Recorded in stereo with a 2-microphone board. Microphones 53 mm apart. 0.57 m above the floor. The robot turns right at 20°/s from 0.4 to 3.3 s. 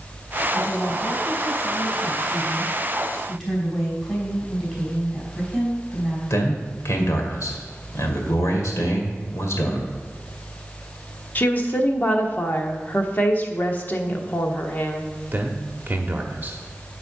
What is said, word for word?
Although a heartbeat had suddenly passed through him, he turned away, plainly indicating that for him the matter... Then came darkness, and the glorious day was done. She was sitting by the fire, her face resting upon her hand. Then came darkness,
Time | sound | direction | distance
0.5 | a woman speaking | 115° left | 4.5 m
6.3 | a man speaking | 70° left (ahead or behind) | 1.9 m
11.3 | a woman speaking | 35° left (ahead or behind) | 1.0 m
15.3 | a man speaking | 40° right (ahead or behind) | 0.9 m